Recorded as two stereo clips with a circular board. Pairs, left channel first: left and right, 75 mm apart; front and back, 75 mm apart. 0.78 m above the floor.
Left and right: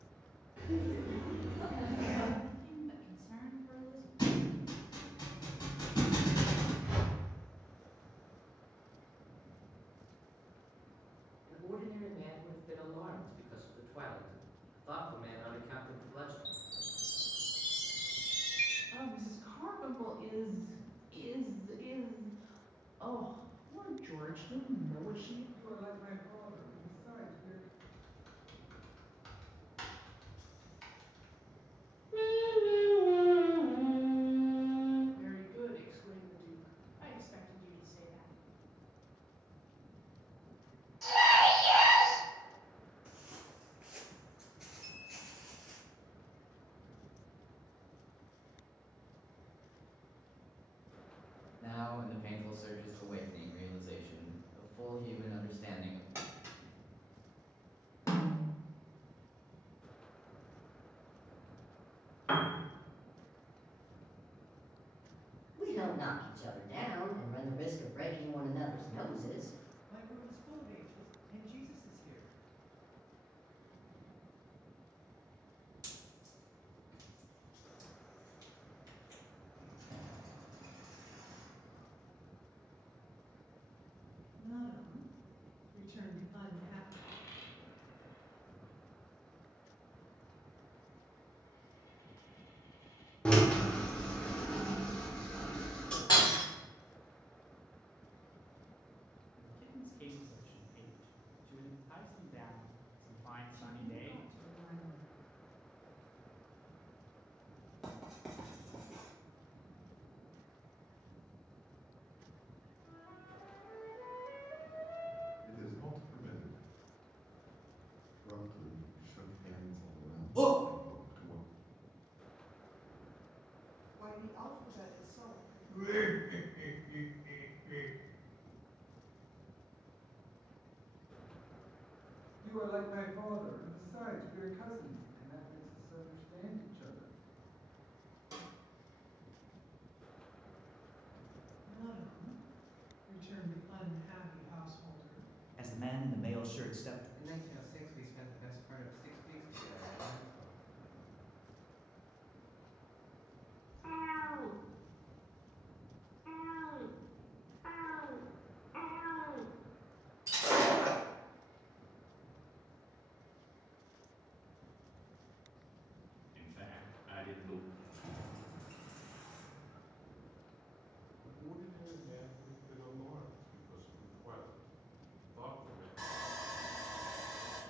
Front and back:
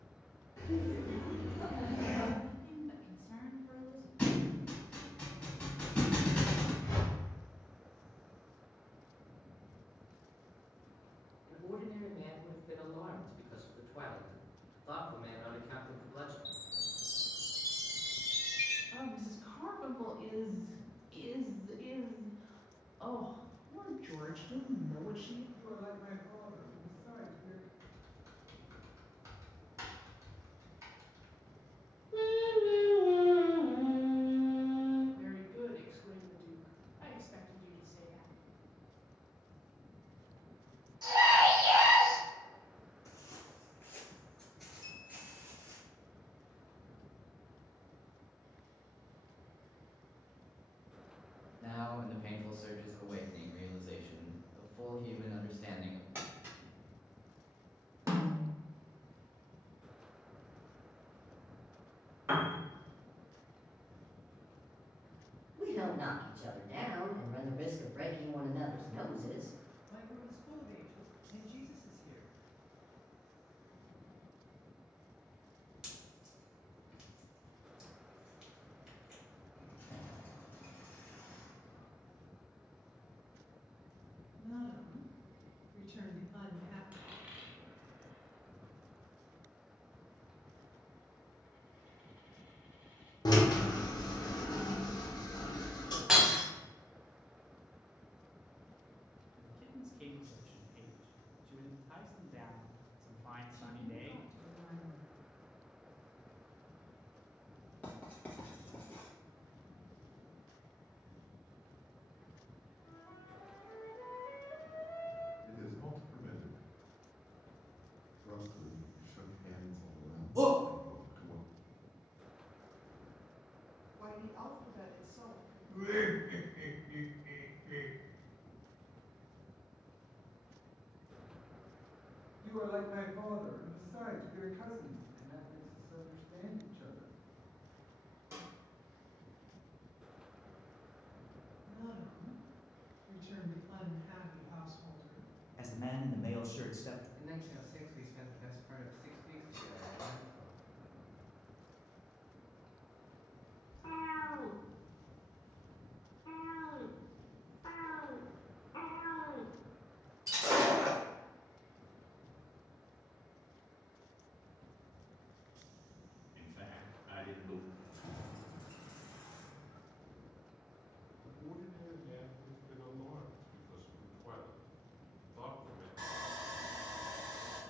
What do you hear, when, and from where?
0.6 s laughter: 20° right, 1.8 m; by 2.3 s 50° right, 1.0 m
2.4 s a woman speaking: 20° left, 0.7 m
4.2 s a thud: 70° left, 1.2 m
6.8 s a whoosh: 15° right, 1.7 m
11.5 s a man speaking: 20° right, 1.4 m
16.4 s a chime: 160° left, 1.0 m
18.9 s a woman speaking: 95° right, 1.0 m
25.5 s a man speaking: 25° right, 1.6 m
27.8 s typing on a keyboard: 170° left, 0.9 m
32.1 s singing: 25° left, 0.7 m
35.2 s a woman speaking: 45° left, 1.2 m
41.0 s a scream: 175° left, 1.4 m
43.0 s footsteps: 25° right, 1.2 m; by 45.8 s 165° left, 1.0 m
44.8 s a clink: 30° right, 1.0 m
51.6 s a man speaking: 55° left, 0.8 m
56.1 s crumpling: 135° right, 0.9 m
58.1 s a snare drum: 135° left, 0.8 m
62.3 s a piano: 145° left, 0.7 m
65.6 s a woman speaking: 130° left, 1.0 m
69.9 s a man speaking: 20° right, 1.9 m
75.8 s a pop: 105° right, 1.5 m
79.5 s keys jangling: 65° right, 1.1 m
84.4 s a woman speaking: 90° right, 1.5 m
86.9 s a dropped coin: 110° left, 1.0 m
93.2 s a drill: 15° left, 0.5 m
96.1 s breaking glass: 95° left, 0.9 m
99.4 s a man speaking: 115° left, 0.6 m
103.5 s a woman speaking: 40° right, 0.8 m
107.8 s writing: 5° right, 1.1 m
112.8 s a flute: 30° left, 0.7 m
115.4 s a man speaking: 25° left, 1.0 m
120.3 s a shout: 165° left, 0.8 m
124.0 s a woman speaking: 120° right, 1.9 m
125.7 s laughter: 115° right, 1.9 m
132.4 s a man speaking: 120° right, 1.8 m
138.3 s a snare drum: 125° right, 0.8 m
141.7 s a woman speaking: 165° right, 1.5 m
145.6 s a man speaking: 15° left, 0.6 m
147.2 s a man speaking: 125° left, 1.2 m
149.5 s cutlery clinking: 30° left, 1.2 m
153.7 s a cat meowing: 10° left, 0.6 m
160.3 s breaking glass: 140° right, 1.0 m
166.3 s a man speaking: 170° right, 1.8 m
167.7 s keys jangling: 10° left, 0.6 m
171.2 s a man speaking: 90° right, 0.9 m
176.0 s sawing: 175° left, 1.6 m